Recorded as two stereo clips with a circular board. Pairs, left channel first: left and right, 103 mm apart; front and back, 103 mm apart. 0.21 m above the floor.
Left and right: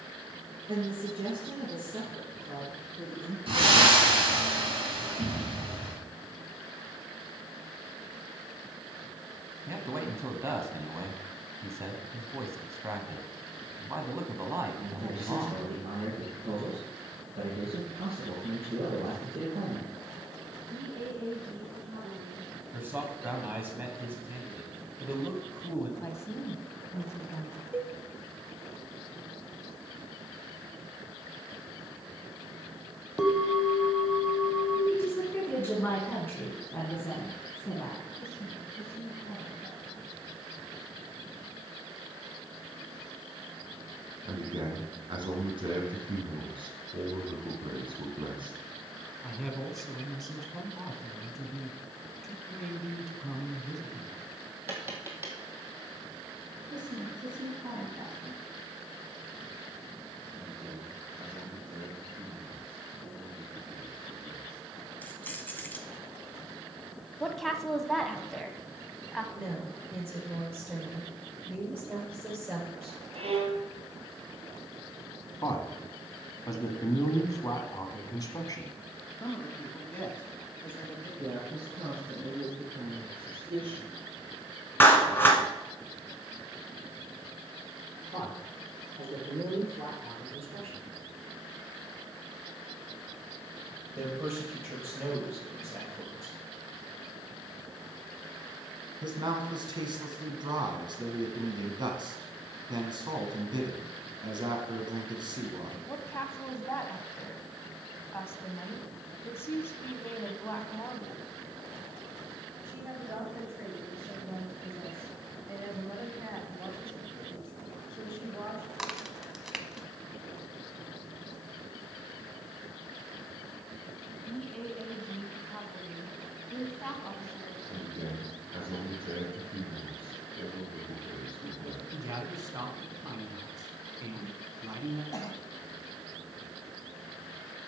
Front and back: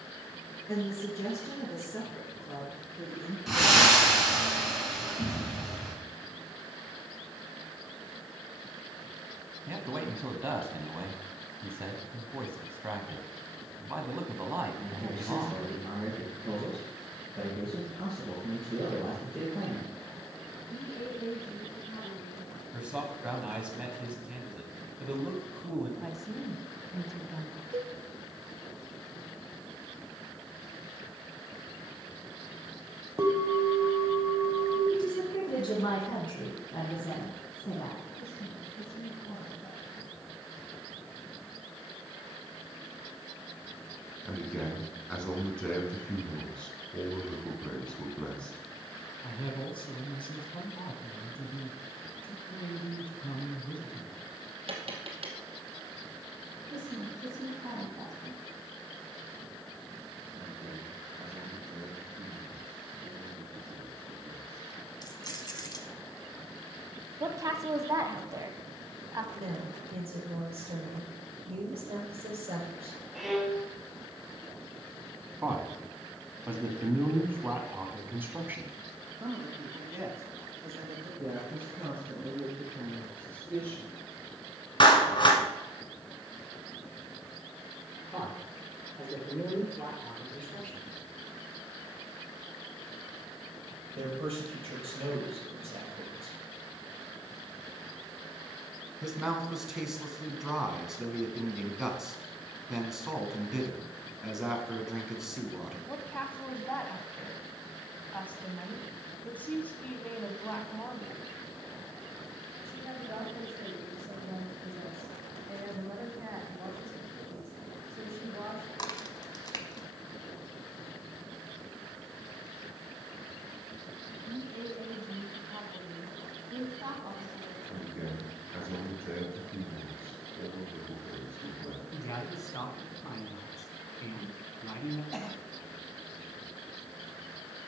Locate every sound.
0.7 s a woman speaking: 60° right, 3.5 m
3.5 s breathing: 95° right, 2.5 m
9.7 s a man speaking: 130° right, 1.3 m
14.8 s a man speaking: 90° right, 3.5 m
20.7 s a woman speaking: 60° right, 2.5 m
22.7 s a man speaking: 120° right, 1.7 m
26.0 s a woman speaking: 90° left, 1.0 m
27.7 s a cowbell: 165° right, 0.7 m
33.2 s a bell: 165° right, 1.2 m
34.9 s a woman speaking: 25° left, 2.5 m
38.2 s a woman speaking: 20° left, 4 m
44.2 s a man speaking: 80° right, 2.5 m
49.2 s a man speaking: straight ahead, 1.8 m
54.7 s tapping: 155° right, 1.7 m
56.7 s a woman speaking: 130° right, 3 m
60.3 s a man speaking: 120° right, 5.5 m
65.0 s keys jangling: 25° left, 1.1 m
67.2 s a woman speaking: 175° left, 1.1 m
69.3 s a woman speaking: 160° right, 4 m
73.2 s a violin: 90° right, 1.4 m
75.4 s a man speaking: 120° left, 1.4 m
79.2 s a man speaking: 140° left, 1.5 m
81.2 s a woman speaking: 115° right, 3 m
84.8 s a clap: 25° left, 1.5 m
88.1 s a man speaking: 80° right, 3.5 m
94.0 s a man speaking: 155° right, 5.5 m
99.0 s a man speaking: 95° right, 1.8 m
105.9 s a woman speaking: 55° left, 1.2 m
112.7 s a woman speaking: 140° right, 1.9 m
118.8 s a crack: 5° right, 0.9 m
124.3 s a woman speaking: 170° left, 1.6 m
127.7 s a man speaking: 115° right, 3.5 m
131.9 s a man speaking: 45° right, 1.6 m
135.1 s a cough: 85° left, 1.5 m